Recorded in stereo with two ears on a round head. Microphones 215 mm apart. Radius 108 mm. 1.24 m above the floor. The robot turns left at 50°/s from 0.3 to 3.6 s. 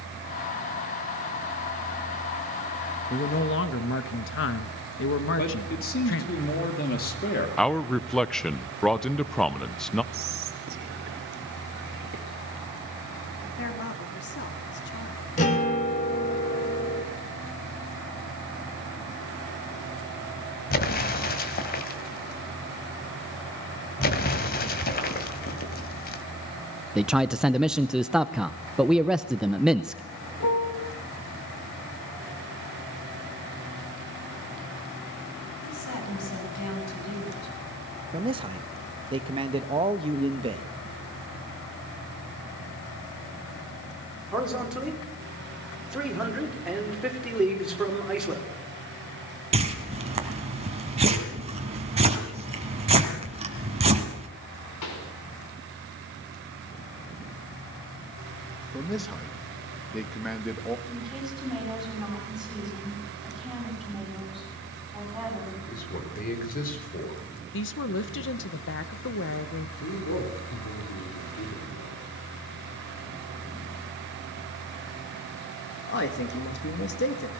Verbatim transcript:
They were no longer marking time. They were marching. But it seems to be more than a spare. Our reflection brought into prominence not... Fair Baba herself was charmed. They tried to send a mission to Stavka, but we arrested them at Minsk. He sat himself down to lead it. From this height, they commanded all Union Bay. Horizontally, three hundred fifty leagues from Iceland. From this height, they commanded all... In case tomatoes are not in season, a can of tomatoes, or butter, is what they exist for. These were lifted into the back of the wagon. Three rope people need. I think you must be mistaken.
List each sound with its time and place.
3.1 s a man speaking: 30° left (ahead or behind), 1.2 m; by 6.3 s 55° left (ahead or behind), 1.2 m
5.4 s a man speaking: 40° left (ahead or behind), 2.5 m
7.6 s a man speaking: centre (ahead or behind), 0.6 m
10.1 s whispering: 40° right (ahead or behind), 2.5 m
13.4 s a woman speaking: 50° left (ahead or behind), 3 m
15.4 s a guitar: 30° left (ahead or behind), 3 m
20.7 s an explosion: 40° left (ahead or behind), 1.7 m
26.9 s a man speaking: 5° right (ahead or behind), 0.5 m
30.4 s a piano: 75° left (ahead or behind), 2 m
35.6 s a woman speaking: 75° left (ahead or behind), 6.5 m
38.1 s a man speaking: 20° right (ahead or behind), 1.1 m
44.3 s a man speaking: 5° right (ahead or behind), 5 m
49.5 s a whoosh: 25° right (ahead or behind), 2 m
54.8 s a pop: 80° left, 5 m
58.7 s a man speaking: centre (ahead or behind), 1.7 m
60.9 s a woman speaking: centre (ahead or behind), 9.5 m
65.7 s a man speaking: 35° left (ahead or behind), 4.5 m
67.5 s a woman speaking: 55° left (ahead or behind), 1.2 m
69.8 s a man speaking: 65° left (ahead or behind), 4 m
75.9 s a man speaking: 45° left (ahead or behind), 2.5 m